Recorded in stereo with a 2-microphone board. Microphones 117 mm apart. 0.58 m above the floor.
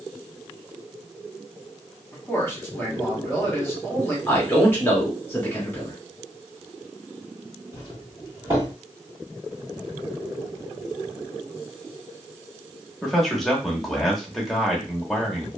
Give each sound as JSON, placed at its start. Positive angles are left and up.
{"t": 2.1, "sound": "a man speaking", "side_deg": 20, "distance_m": 1.3}
{"t": 4.3, "sound": "a man speaking", "side_deg": 15, "distance_m": 1.2}
{"t": 7.7, "sound": "a doorbell", "side_deg": -30, "distance_m": 2.0}
{"t": 13.0, "sound": "a man speaking", "side_deg": 0, "distance_m": 0.8}